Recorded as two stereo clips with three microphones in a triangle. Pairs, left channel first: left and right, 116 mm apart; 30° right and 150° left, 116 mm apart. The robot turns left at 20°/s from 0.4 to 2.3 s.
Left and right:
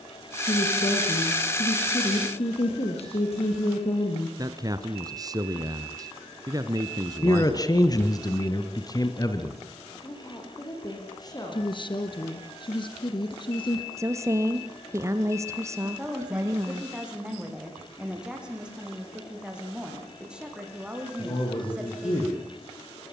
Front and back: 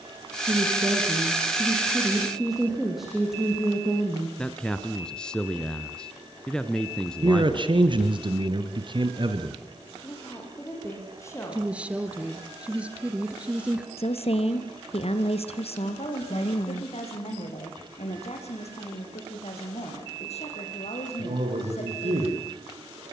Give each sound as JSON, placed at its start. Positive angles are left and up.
{"t": 0.4, "sound": "a woman speaking", "azimuth_deg": 100, "distance_m": 5.0}
{"t": 4.4, "sound": "a man speaking", "azimuth_deg": -105, "distance_m": 1.3}
{"t": 7.2, "sound": "a man speaking", "azimuth_deg": 130, "distance_m": 2.5}
{"t": 10.0, "sound": "a woman speaking", "azimuth_deg": 35, "distance_m": 6.5}
{"t": 11.5, "sound": "a woman speaking", "azimuth_deg": 75, "distance_m": 2.0}
{"t": 14.0, "sound": "a woman speaking", "azimuth_deg": -30, "distance_m": 2.0}
{"t": 15.8, "sound": "a woman speaking", "azimuth_deg": -10, "distance_m": 6.0}
{"t": 21.2, "sound": "a man speaking", "azimuth_deg": 135, "distance_m": 6.0}